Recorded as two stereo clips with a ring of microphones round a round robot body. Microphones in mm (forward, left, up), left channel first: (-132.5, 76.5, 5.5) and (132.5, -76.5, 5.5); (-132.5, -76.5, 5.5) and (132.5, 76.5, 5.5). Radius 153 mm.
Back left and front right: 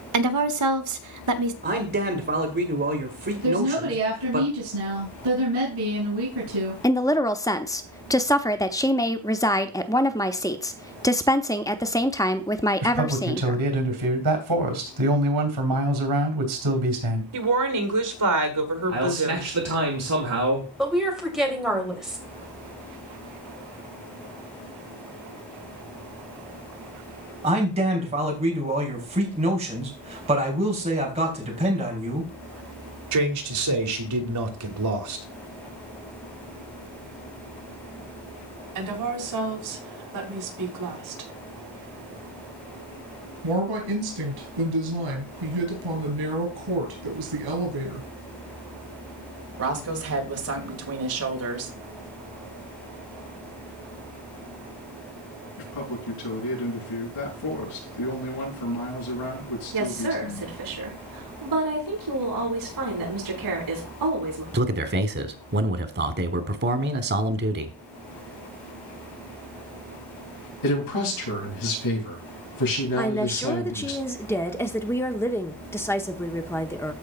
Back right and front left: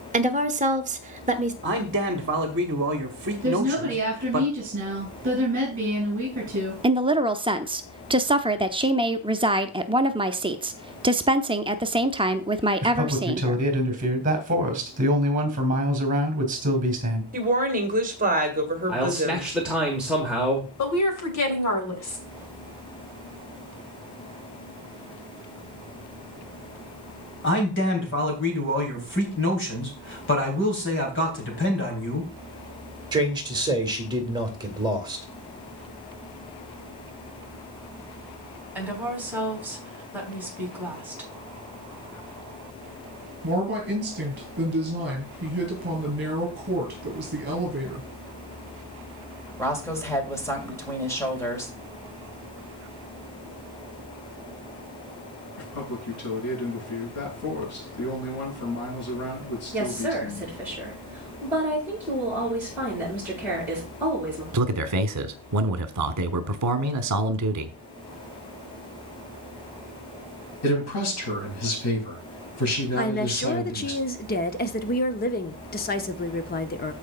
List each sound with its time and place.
0.1 s a woman speaking: 35° right, 1.2 m
1.6 s a man speaking: 5° left, 1.2 m
3.4 s a woman speaking: 35° right, 5 m
6.8 s a woman speaking: 85° left, 0.7 m
12.8 s a man speaking: 35° right, 3 m
17.3 s a woman speaking: 30° right, 1.9 m
18.9 s a man speaking: 55° right, 1.6 m
20.8 s a woman speaking: 120° right, 3 m
27.4 s a man speaking: 100° right, 3.5 m
33.1 s a man speaking: 45° right, 2.5 m
38.8 s a woman speaking: 55° right, 4 m
43.4 s a woman speaking: 30° right, 4 m
49.6 s a woman speaking: 70° right, 2.5 m
55.6 s a man speaking: 170° left, 5.5 m
59.7 s a woman speaking: 55° right, 7 m
64.5 s a man speaking: 20° left, 1.2 m
70.6 s a man speaking: 170° left, 4 m
73.0 s a woman speaking: 135° right, 0.9 m